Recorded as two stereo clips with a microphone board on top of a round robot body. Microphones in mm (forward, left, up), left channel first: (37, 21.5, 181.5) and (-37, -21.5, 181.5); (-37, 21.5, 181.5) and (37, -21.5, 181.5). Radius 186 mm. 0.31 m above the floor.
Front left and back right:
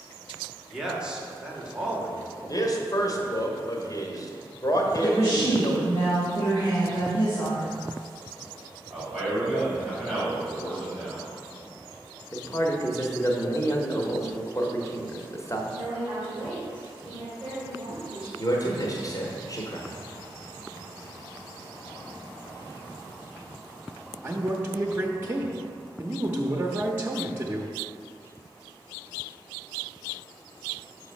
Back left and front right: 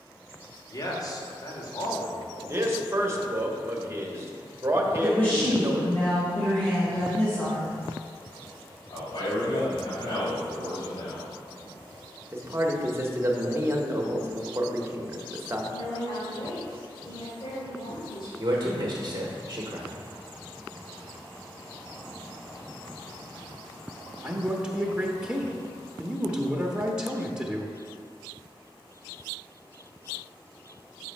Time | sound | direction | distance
0.7 | a man speaking | 130° left | 1.8 m
2.5 | a man speaking | 15° left | 1.4 m
5.0 | a woman speaking | 85° left | 2 m
8.9 | a man speaking | 125° left | 3 m
12.3 | a man speaking | 5° left | 1.4 m
15.7 | a woman speaking | 140° left | 2.5 m
18.4 | a man speaking | 10° left | 1.1 m
24.2 | a man speaking | 95° right | 1.0 m